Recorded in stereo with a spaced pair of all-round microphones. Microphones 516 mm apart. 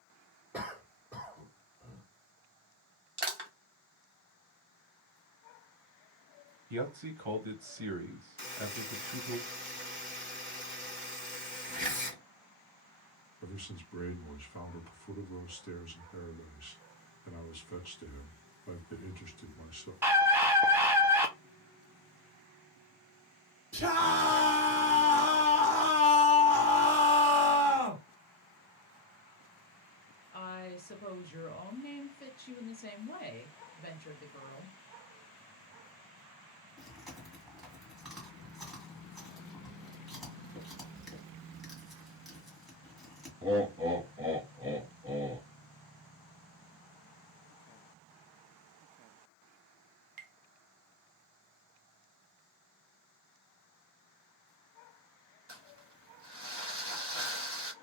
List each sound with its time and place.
0.5 s a cough: 5° right (ahead or behind), 2 m
3.2 s crushing: 50° right (ahead or behind), 1.1 m
6.7 s a man speaking: 65° right (ahead or behind), 1.1 m
8.4 s a buzzer: 10° left (ahead or behind), 2.5 m
13.4 s a man speaking: 30° left (ahead or behind), 1.4 m
20.0 s a scream: 5° right (ahead or behind), 0.6 m
23.7 s a scream: 25° right (ahead or behind), 1.9 m
30.3 s a woman speaking: 20° left (ahead or behind), 1.3 m
36.8 s chewing: centre (ahead or behind), 2 m
43.4 s laughter: 10° right (ahead or behind), 0.5 m
50.2 s tapping: 70° right (ahead or behind), 0.5 m
55.5 s crumpling: 25° right (ahead or behind), 1.2 m